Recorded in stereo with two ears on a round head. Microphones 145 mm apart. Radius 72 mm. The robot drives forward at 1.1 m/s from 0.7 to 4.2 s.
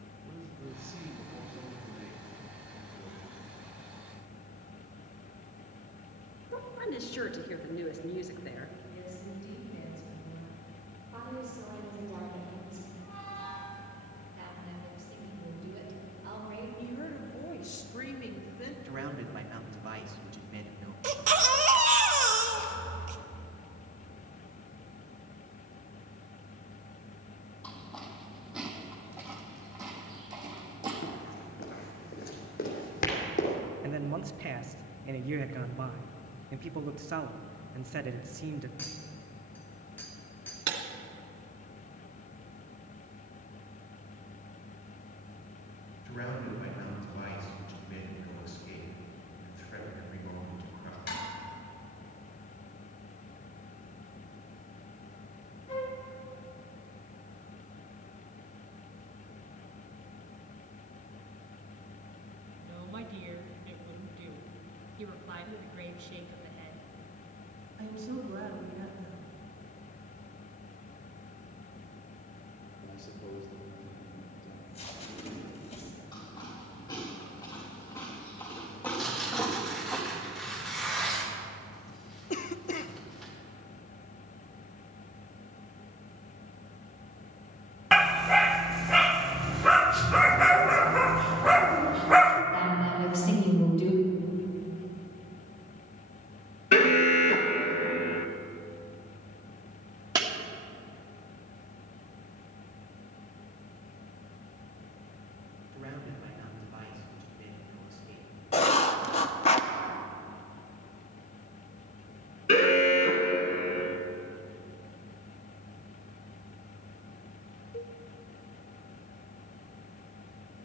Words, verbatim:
What is the scene before someone can make it? Well, I'm just sure to hear the newest music there. Yes, indeed, Nancy. Bonnie is going to dance. Catnip singing will do it. All right. He heard a voice screaming thin, surrounded by mountains of ice, which had made him know. And then months passed, and a year had gone by, and people looked solemn and said it had seemed different. Surrounded by mountains of ice which had made him no escape, and threatened every moment to crush him. No, my dear, it wouldn't do, he replied with a grave shake of the head. I am so glad we have them. I suppose that we can Surrounded by mountains of ice which had made him no escape.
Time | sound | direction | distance
0.2 | a man speaking | 15° right (ahead or behind) | 1.5 m
6.5 | a woman speaking | 65° left (ahead or behind) | 1.1 m
8.9 | a woman speaking | 75° left (ahead or behind) | 4.5 m
11.1 | a woman speaking | 25° right (ahead or behind) | 5 m
12.9 | a squeak | 5° left (ahead or behind) | 7.5 m
14.4 | a woman speaking | 70° right (ahead or behind) | 5 m
16.8 | a woman speaking | 45° left (ahead or behind) | 1.6 m
18.9 | a man speaking | 65° right (ahead or behind) | 1.7 m
21.0 | a baby crying | 45° right (ahead or behind) | 0.9 m
27.6 | footsteps | 10° left (ahead or behind) | 2.5 m
31.0 | running footsteps | 70° left (ahead or behind) | 4 m
33.8 | a man speaking | 60° right (ahead or behind) | 0.9 m
38.8 | a clink | 10° left (ahead or behind) | 2.5 m
40.7 | breaking glass | 75° right (ahead or behind) | 2 m
46.0 | a man speaking | 75° left (ahead or behind) | 6 m
51.1 | dishes clattering | 65° left (ahead or behind) | 4.5 m
55.7 | a flute | 35° left (ahead or behind) | 1.9 m
62.6 | a woman speaking | 70° right (ahead or behind) | 1.4 m
67.8 | a woman speaking | 80° right | 2.5 m
72.8 | a man speaking | 50° left (ahead or behind) | 4 m
74.5 | tape being pulled | 40° left (ahead or behind) | 3.5 m
76.1 | footsteps | 25° left (ahead or behind) | 6 m
79.0 | tearing paper | centre (ahead or behind) | 4 m
82.3 | a cough | 45° left (ahead or behind) | 0.6 m
87.9 | a dog barking | centre (ahead or behind) | 1.2 m
92.5 | a woman speaking | 35° left (ahead or behind) | 5.5 m
96.7 | an alarm | 40° left (ahead or behind) | 0.7 m
100.2 | breaking glass | 25° right (ahead or behind) | 1.7 m
105.7 | a man speaking | 60° right (ahead or behind) | 3.5 m
108.5 | writing | 35° left (ahead or behind) | 0.8 m
112.5 | an alarm | 40° left (ahead or behind) | 1.6 m
117.7 | a cowbell | 60° left (ahead or behind) | 1.8 m